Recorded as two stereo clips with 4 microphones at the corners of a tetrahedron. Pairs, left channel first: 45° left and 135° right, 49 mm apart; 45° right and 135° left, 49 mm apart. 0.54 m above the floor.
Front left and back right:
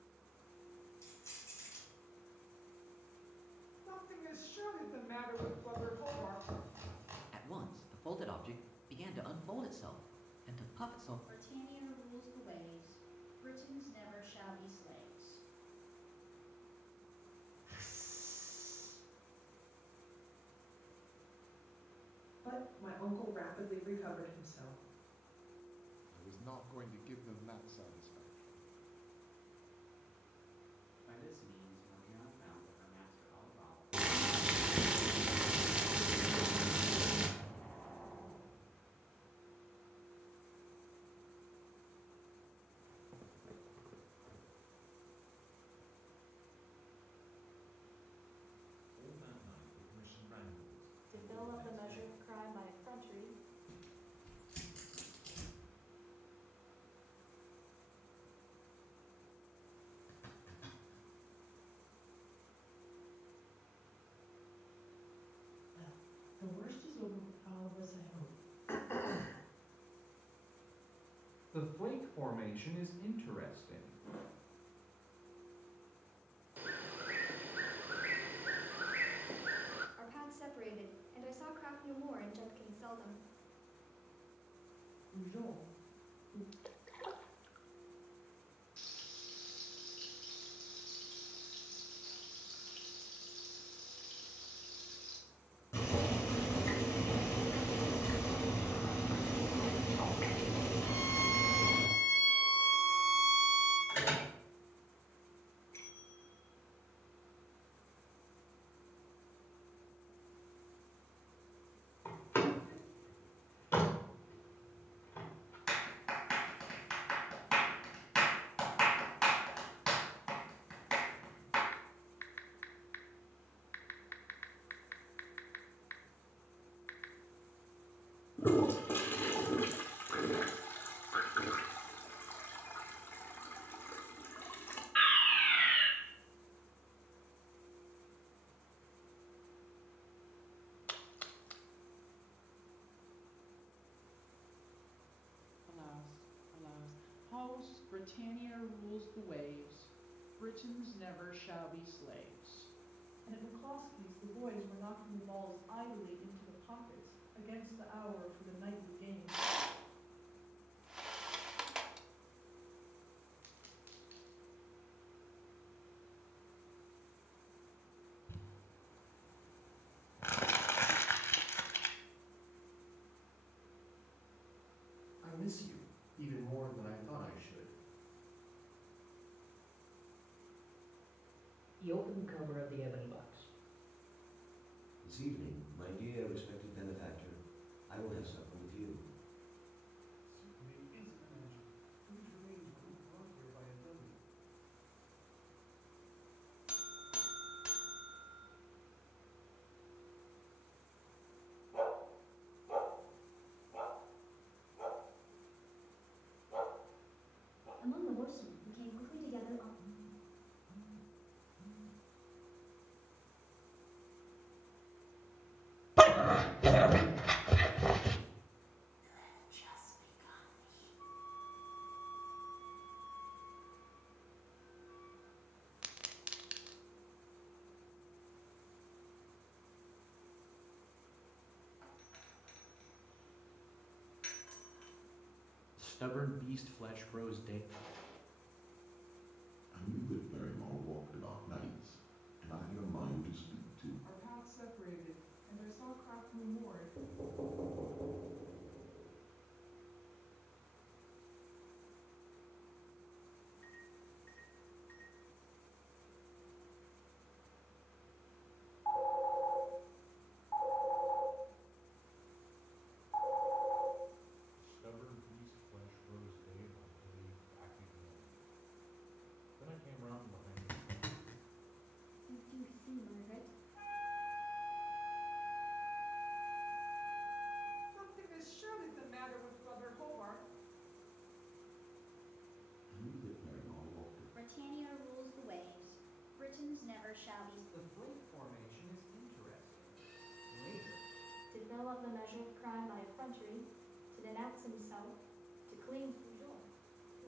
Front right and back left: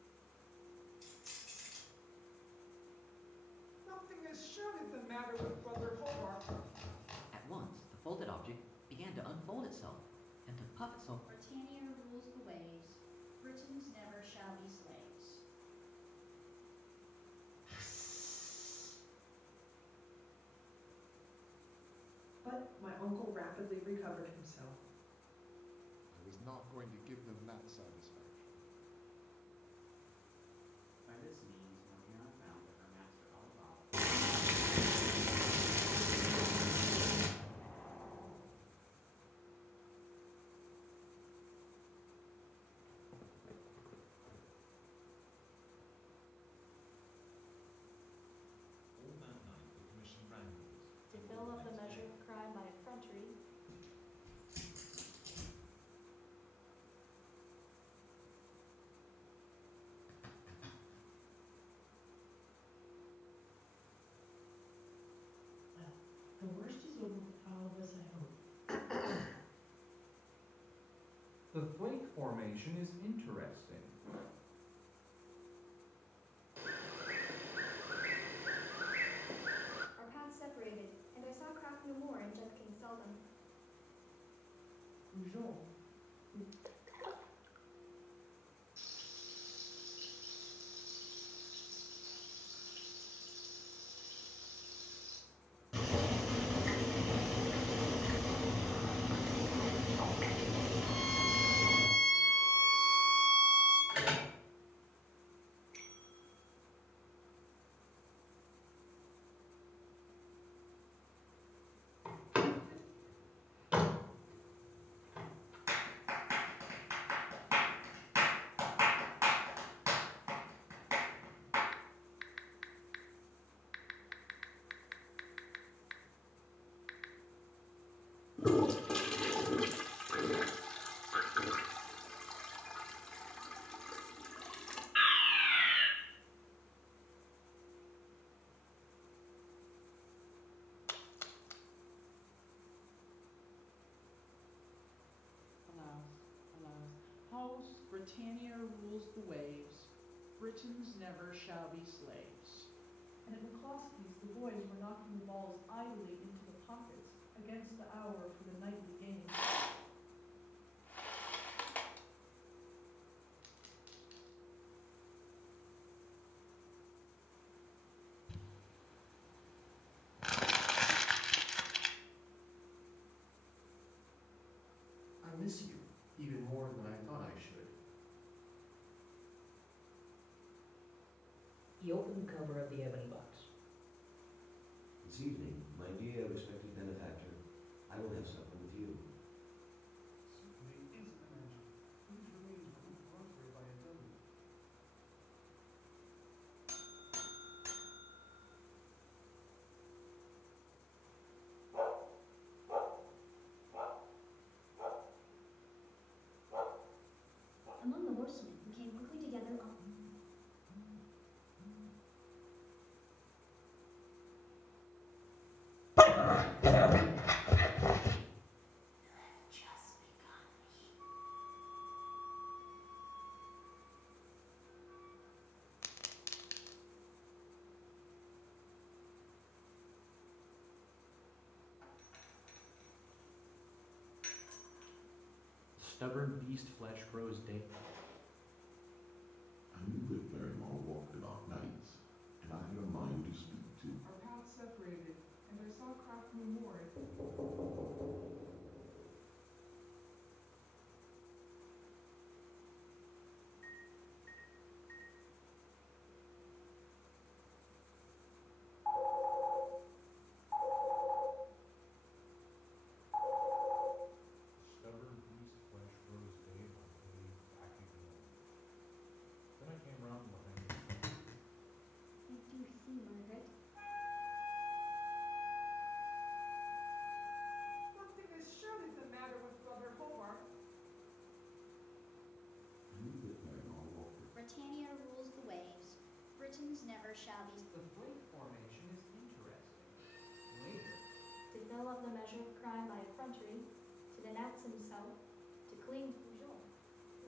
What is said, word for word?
Something is surely the matter with Brother Hobart. At once, the folded object began to unfold itself and to puff itself. Britannia rules the waves. Britons never shall be slaves. But my uncle rapidly recovered himself. I was not going to give them that satisfaction. By this means, Morgana found that her master Alibal all that night the commission wrangled. To fill up the measure of crime by effrontery. Well, the worst is over with all of us, I hope. The flake formation is interesting. Our paths separated, and I saw Kraft no more and Judkins seldom. Jean. Britannia rules the waves. Britons never shall be slaves. And at McCloskey's, the boys were knocking the balls idly into the pockets against the hour for the nightly game. I miss you even more than I thought I should. He opened the cover of the ebony box. This evening, my dear respected benefactor, I will have supper with you. Certainly, into the mansion, whose remains were not brought here by a dummy. Among the horsemen who came quickly together are stubborn beast flesh grows day. I knew that Barrymore walked the dark nights, and I had a mind to speak to. Our paths separated, and I saw Kraft no more. Surely the matter with Brother Hobart. I knew that Barrymore walked it. Britannia rules the waves. Britons never shall be. The flake formation is interesting. Later. To fill up the measure of crime by effrontery, to denounce himself, to cling to Jean.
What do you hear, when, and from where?
1.0 s keys jangling: 50° left, 3 m
3.9 s a woman speaking: 45° left, 1.8 m
5.3 s chopping: 110° right, 2.5 m
7.3 s a man speaking: 25° right, 1.0 m
11.3 s a woman speaking: 65° left, 3.5 m
17.7 s a hiss: 115° right, 1.7 m
22.4 s a woman speaking: 75° left, 3.5 m
26.1 s a man speaking: 70° left, 0.7 m
31.1 s a man speaking: 85° left, 3 m
33.9 s boiling: 155° left, 1.0 m
37.4 s an explosion: 10° right, 1.5 m
42.9 s footsteps: 105° right, 1.6 m; by 44.6 s 55° right, 1.7 m
49.0 s a man speaking: 120° right, 2 m
51.1 s a woman speaking: 110° right, 1.5 m
53.7 s tearing paper: 110° left, 3 m
60.1 s a zipper: 10° left, 1.6 m
65.8 s a woman speaking: 85° left, 3.5 m
68.7 s throat clearing: 30° left, 0.8 m
71.5 s a man speaking: 95° left, 1.6 m
74.0 s a thud: 95° left, 2.5 m
76.6 s a bird: straight behind, 0.5 m
80.0 s a woman speaking: 45° right, 1.7 m
85.1 s a woman speaking: 55° left, 1.9 m
86.5 s a splash: 110° left, 0.6 m
88.8 s frying: 115° left, 2.5 m
95.7 s boiling: 45° left, 3 m
100.9 s a violin: 50° left, 2.5 m
103.9 s an alarm: 70° left, 4 m
105.7 s a bell: 35° left, 1.3 m
112.0 s a door slam: 70° left, 1.6 m
115.7 s a clap: 120° left, 3 m
121.7 s typing on a keyboard: 45° left, 0.6 m
128.4 s a toilet flushing: 25° left, 0.7 m
134.9 s a fire alarm: 50° left, 1.6 m
140.9 s a splash: 10° right, 0.7 m
145.7 s a woman speaking: 65° right, 0.9 m
147.9 s a woman speaking: 80° left, 0.8 m
153.3 s a woman speaking: 95° right, 1.8 m
159.3 s a rattle: 65° right, 0.6 m
163.4 s a pop: 170° right, 1.4 m
168.3 s crumpling: 35° left, 0.5 m
175.2 s a man speaking: 55° left, 3.5 m
181.8 s a man speaking: 165° right, 1.8 m
185.0 s a man speaking: 105° left, 3 m
190.3 s a man speaking: 110° right, 2.5 m
196.7 s a buzzer: 155° left, 1.4 m
201.7 s a dog barking: 120° left, 3 m
207.8 s a woman speaking: 35° left, 2.5 m
209.8 s a phone buzzing: 40° right, 1.5 m
216.0 s a dog barking: 40° right, 0.6 m
219.0 s whispering: 35° left, 2.5 m
221.0 s a flute: 75° left, 1.1 m
225.8 s a pop: 70° right, 0.5 m
231.8 s a doorbell: straight ahead, 1.7 m
235.8 s a man speaking: 100° left, 1.1 m
237.7 s a gunshot: 130° left, 1.2 m
239.7 s a man speaking: 90° left, 1.4 m
244.0 s a woman speaking: 65° left, 4 m
246.9 s knocking: 175° left, 1.5 m
253.6 s a microwave: straight ahead, 0.9 m
258.9 s a phone ringing: 35° left, 2.5 m
264.6 s a man speaking: 85° right, 2 m
270.6 s a zipper: 5° right, 0.6 m
272.3 s a woman speaking: 15° left, 0.8 m
273.8 s a flute: 95° left, 3.5 m
277.9 s a woman speaking: 135° left, 1.9 m
282.9 s a man speaking: 115° left, 3.5 m
284.4 s a woman speaking: 120° right, 1.2 m
287.7 s a man speaking: 15° left, 2.5 m
290.0 s a violin: 120° left, 2.5 m
291.5 s a woman speaking: 100° right, 1.8 m
296.2 s a woman speaking: 125° right, 1.9 m